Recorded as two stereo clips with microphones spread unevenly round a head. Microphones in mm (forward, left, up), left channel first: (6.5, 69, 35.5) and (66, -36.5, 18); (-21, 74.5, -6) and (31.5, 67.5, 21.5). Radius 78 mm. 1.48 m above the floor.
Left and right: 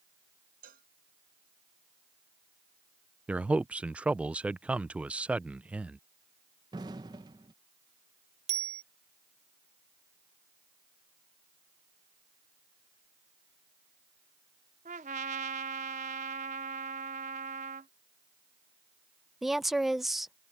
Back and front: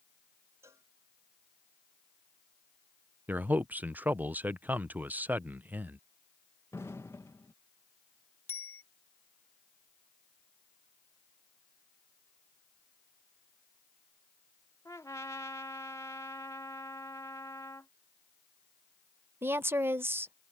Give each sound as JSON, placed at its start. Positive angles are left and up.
{"t": 0.6, "sound": "a cowbell", "azimuth_deg": -65}
{"t": 3.3, "sound": "a man speaking", "azimuth_deg": 25}
{"t": 6.7, "sound": "an explosion", "azimuth_deg": -120}
{"t": 8.5, "sound": "a bicycle bell", "azimuth_deg": -105}
{"t": 14.8, "sound": "a trumpet", "azimuth_deg": -110}
{"t": 19.4, "sound": "a woman speaking", "azimuth_deg": 30}